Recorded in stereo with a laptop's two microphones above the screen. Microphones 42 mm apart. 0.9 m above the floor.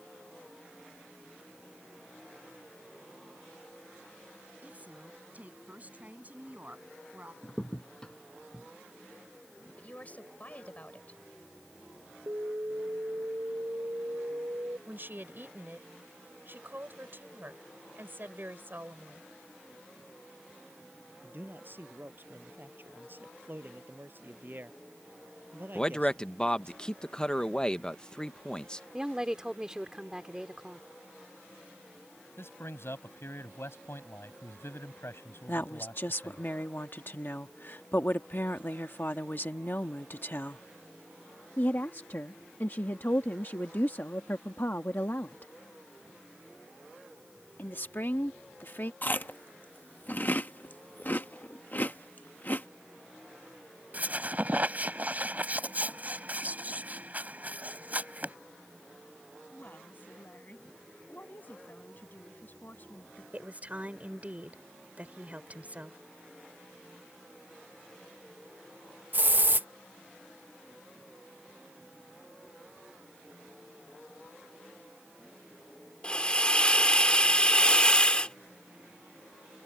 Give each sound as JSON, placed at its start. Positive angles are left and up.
{"t": 4.6, "sound": "a woman speaking", "side_deg": -35}
{"t": 7.4, "sound": "a crack", "side_deg": 20}
{"t": 9.8, "sound": "a woman speaking", "side_deg": 35}
{"t": 12.3, "sound": "an alarm", "side_deg": -80}
{"t": 14.9, "sound": "a woman speaking", "side_deg": -50}
{"t": 21.2, "sound": "a man speaking", "side_deg": -45}
{"t": 25.8, "sound": "a man speaking", "side_deg": 15}
{"t": 28.9, "sound": "a woman speaking", "side_deg": -15}
{"t": 32.4, "sound": "a man speaking", "side_deg": 65}
{"t": 35.5, "sound": "a woman speaking", "side_deg": 50}
{"t": 41.6, "sound": "a woman speaking", "side_deg": 50}
{"t": 47.6, "sound": "a woman speaking", "side_deg": 45}
{"t": 49.0, "sound": "chewing", "side_deg": 45}
{"t": 53.9, "sound": "a squeak", "side_deg": -35}
{"t": 59.5, "sound": "a woman speaking", "side_deg": 45}
{"t": 63.3, "sound": "a woman speaking", "side_deg": -30}
{"t": 69.1, "sound": "a hiss", "side_deg": -45}
{"t": 76.0, "sound": "a hiss", "side_deg": 25}